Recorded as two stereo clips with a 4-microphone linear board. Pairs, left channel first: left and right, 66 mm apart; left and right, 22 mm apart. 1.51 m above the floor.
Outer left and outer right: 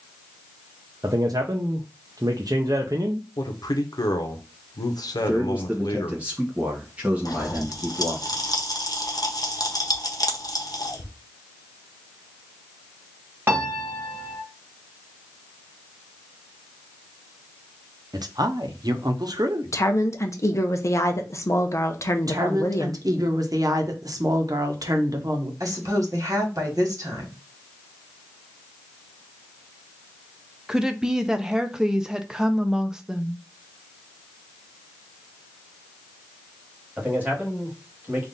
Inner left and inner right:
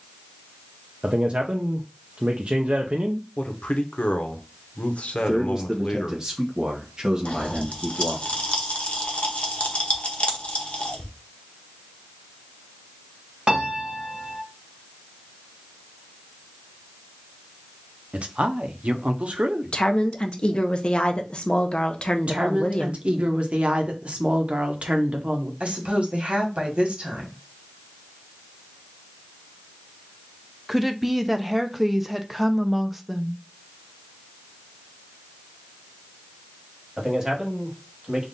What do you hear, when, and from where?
1.0 s a man speaking: 75° right (ahead or behind), 0.5 m
3.4 s a man speaking: 80° left, 0.8 m
5.1 s a man speaking: 25° right (ahead or behind), 1.0 m
7.2 s a pop: 75° left (ahead or behind), 0.9 m
13.5 s a piano: 40° right (ahead or behind), 1.2 m
18.1 s a man speaking: 85° right, 0.7 m
19.7 s a woman speaking: 50° left (ahead or behind), 0.7 m
22.3 s a woman speaking: 65° right (ahead or behind), 1.0 m
25.6 s a woman speaking: 60° right (ahead or behind), 1.8 m
30.7 s a woman speaking: 5° right (ahead or behind), 0.6 m
37.0 s a man speaking: 30° right (ahead or behind), 1.8 m